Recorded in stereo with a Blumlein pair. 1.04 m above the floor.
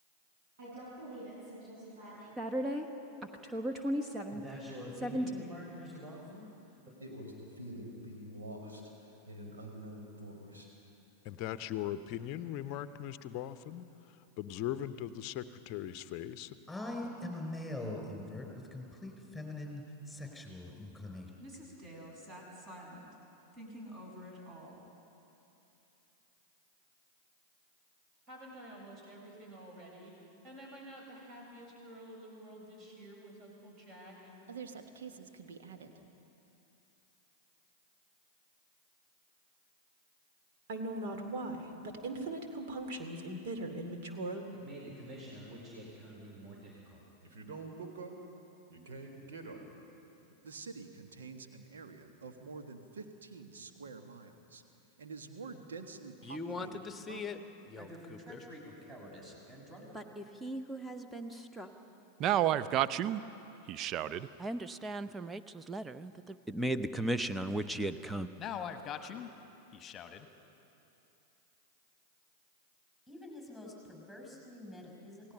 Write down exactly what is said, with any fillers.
Saturday, October twenty-seventh, National seventeen. amusement park used often, but it was the feeling of being lost in an unknown forest. And that's your opinion, remarked Mister Boffin, observant of the secretary's face. I am a male invert with complete feminine sexual inclination. Missus Dale sat silent, thinking over it all. Haven't I almost everything already? And am I not the happiest girl in the world this year with Uncle Jack? Other such cases could be added. I know not why, but infinite compunctions embitter in Mature. It made the commission on which he had come even more difficult. If you don't look up, you can't get up. The city contains an area of more than fifteen square miles, and is more densely populated. You wanted to see it, yelled Cooper. Treachery or cowardice, and drunk. But if he who has been struck... Now I've got you, he shouted. I understand from Rachel's letter that the... It made the commission on which he had come. Now I've got you, he shouted. Even his most perversely metaphysical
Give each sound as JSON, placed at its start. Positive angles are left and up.
{"t": 0.6, "sound": "a woman speaking", "azimuth_deg": -55, "distance_m": 8.0}
{"t": 2.4, "sound": "a woman speaking", "azimuth_deg": -20, "distance_m": 1.2}
{"t": 4.3, "sound": "a man speaking", "azimuth_deg": -20, "distance_m": 5.0}
{"t": 7.0, "sound": "a man speaking", "azimuth_deg": -70, "distance_m": 5.0}
{"t": 11.2, "sound": "a man speaking", "azimuth_deg": 40, "distance_m": 0.8}
{"t": 16.7, "sound": "a man speaking", "azimuth_deg": 5, "distance_m": 4.5}
{"t": 21.4, "sound": "a woman speaking", "azimuth_deg": -30, "distance_m": 6.5}
{"t": 28.3, "sound": "a woman speaking", "azimuth_deg": -35, "distance_m": 6.5}
{"t": 34.5, "sound": "a woman speaking", "azimuth_deg": -60, "distance_m": 1.6}
{"t": 40.7, "sound": "a woman speaking", "azimuth_deg": -50, "distance_m": 2.5}
{"t": 44.5, "sound": "a man speaking", "azimuth_deg": -30, "distance_m": 4.5}
{"t": 47.2, "sound": "a man speaking", "azimuth_deg": -60, "distance_m": 3.5}
{"t": 50.4, "sound": "a man speaking", "azimuth_deg": -65, "distance_m": 1.6}
{"t": 56.2, "sound": "a man speaking", "azimuth_deg": 15, "distance_m": 1.4}
{"t": 57.8, "sound": "a man speaking", "azimuth_deg": -25, "distance_m": 6.5}
{"t": 59.9, "sound": "a woman speaking", "azimuth_deg": -5, "distance_m": 1.6}
{"t": 62.2, "sound": "a man speaking", "azimuth_deg": -35, "distance_m": 0.6}
{"t": 64.4, "sound": "a woman speaking", "azimuth_deg": -15, "distance_m": 0.7}
{"t": 66.5, "sound": "a man speaking", "azimuth_deg": -5, "distance_m": 0.8}
{"t": 68.4, "sound": "a man speaking", "azimuth_deg": 30, "distance_m": 1.4}
{"t": 73.1, "sound": "a woman speaking", "azimuth_deg": -5, "distance_m": 5.5}